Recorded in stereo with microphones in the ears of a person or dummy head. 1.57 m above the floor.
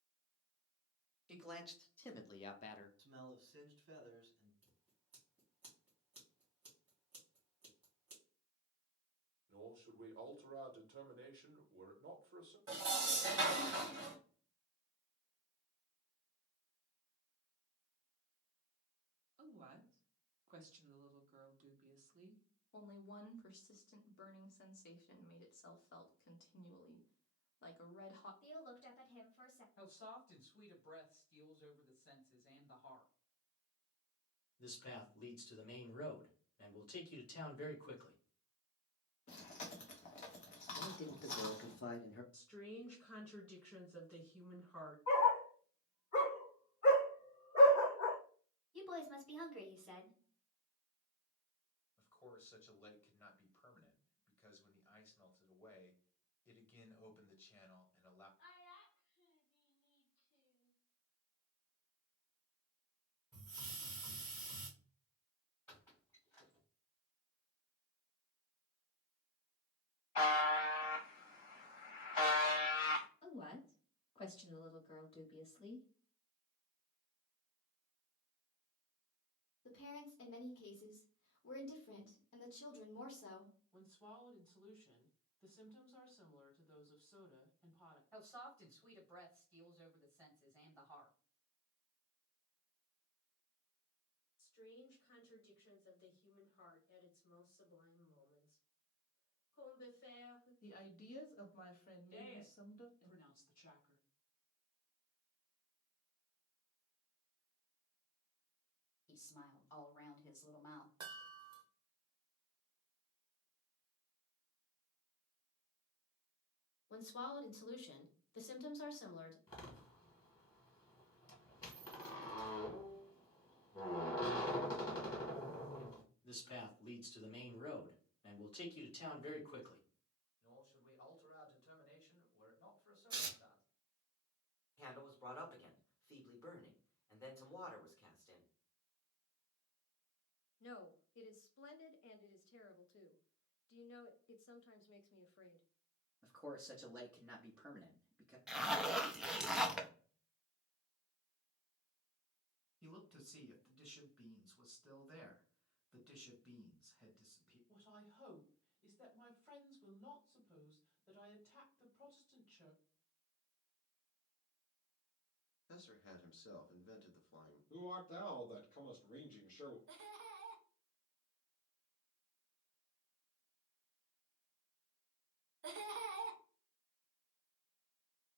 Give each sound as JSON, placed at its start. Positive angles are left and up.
{"t": 1.3, "sound": "a man speaking", "side_deg": 0, "distance_m": 1.0}
{"t": 3.0, "sound": "a man speaking", "side_deg": -60, "distance_m": 1.0}
{"t": 4.6, "sound": "scissors", "side_deg": -15, "distance_m": 1.2}
{"t": 9.5, "sound": "a man speaking", "side_deg": -45, "distance_m": 0.7}
{"t": 12.7, "sound": "dishes clattering", "side_deg": -25, "distance_m": 0.9}
{"t": 19.4, "sound": "a woman speaking", "side_deg": -35, "distance_m": 0.7}
{"t": 22.7, "sound": "a woman speaking", "side_deg": 50, "distance_m": 0.9}
{"t": 28.4, "sound": "a woman speaking", "side_deg": 35, "distance_m": 1.1}
{"t": 29.8, "sound": "a woman speaking", "side_deg": 50, "distance_m": 1.5}
{"t": 34.6, "sound": "a man speaking", "side_deg": 45, "distance_m": 1.3}
{"t": 39.3, "sound": "chewing", "side_deg": 35, "distance_m": 0.7}
{"t": 40.8, "sound": "a man speaking", "side_deg": 50, "distance_m": 0.7}
{"t": 42.3, "sound": "a woman speaking", "side_deg": -10, "distance_m": 1.4}
{"t": 45.1, "sound": "a dog barking", "side_deg": 20, "distance_m": 1.3}
{"t": 48.7, "sound": "a woman speaking", "side_deg": 10, "distance_m": 1.2}
{"t": 52.0, "sound": "a man speaking", "side_deg": 20, "distance_m": 1.2}
{"t": 58.4, "sound": "a child speaking", "side_deg": 55, "distance_m": 1.4}
{"t": 63.3, "sound": "a hiss", "side_deg": 0, "distance_m": 1.5}
{"t": 65.7, "sound": "a squeak", "side_deg": 5, "distance_m": 1.7}
{"t": 70.2, "sound": "a buzzer", "side_deg": 20, "distance_m": 1.5}
{"t": 73.2, "sound": "a woman speaking", "side_deg": 25, "distance_m": 1.3}
{"t": 79.7, "sound": "a woman speaking", "side_deg": 50, "distance_m": 1.0}
{"t": 83.7, "sound": "a woman speaking", "side_deg": 0, "distance_m": 1.4}
{"t": 88.1, "sound": "a woman speaking", "side_deg": 0, "distance_m": 1.4}
{"t": 94.4, "sound": "a woman speaking", "side_deg": 50, "distance_m": 1.3}
{"t": 100.6, "sound": "a woman speaking", "side_deg": 40, "distance_m": 0.8}
{"t": 102.1, "sound": "a woman speaking", "side_deg": 40, "distance_m": 1.4}
{"t": 109.1, "sound": "a woman speaking", "side_deg": 25, "distance_m": 1.1}
{"t": 111.0, "sound": "a chime", "side_deg": -30, "distance_m": 0.7}
{"t": 116.9, "sound": "a woman speaking", "side_deg": 70, "distance_m": 0.9}
{"t": 119.5, "sound": "a door slam", "side_deg": 25, "distance_m": 1.3}
{"t": 126.2, "sound": "a man speaking", "side_deg": 25, "distance_m": 1.1}
{"t": 130.4, "sound": "a man speaking", "side_deg": 50, "distance_m": 1.5}
{"t": 133.1, "sound": "tearing paper", "side_deg": -30, "distance_m": 0.6}
{"t": 134.8, "sound": "a man speaking", "side_deg": 10, "distance_m": 1.2}
{"t": 140.6, "sound": "a woman speaking", "side_deg": 60, "distance_m": 0.6}
{"t": 146.2, "sound": "a man speaking", "side_deg": 0, "distance_m": 0.6}
{"t": 148.5, "sound": "a zipper", "side_deg": 5, "distance_m": 0.5}
{"t": 152.8, "sound": "a man speaking", "side_deg": -10, "distance_m": 1.5}
{"t": 157.7, "sound": "a woman speaking", "side_deg": 0, "distance_m": 1.3}
{"t": 165.7, "sound": "a man speaking", "side_deg": 60, "distance_m": 0.5}
{"t": 167.7, "sound": "a man speaking", "side_deg": 35, "distance_m": 0.8}
{"t": 169.9, "sound": "laughter", "side_deg": -60, "distance_m": 0.8}
{"t": 175.6, "sound": "laughter", "side_deg": -55, "distance_m": 0.8}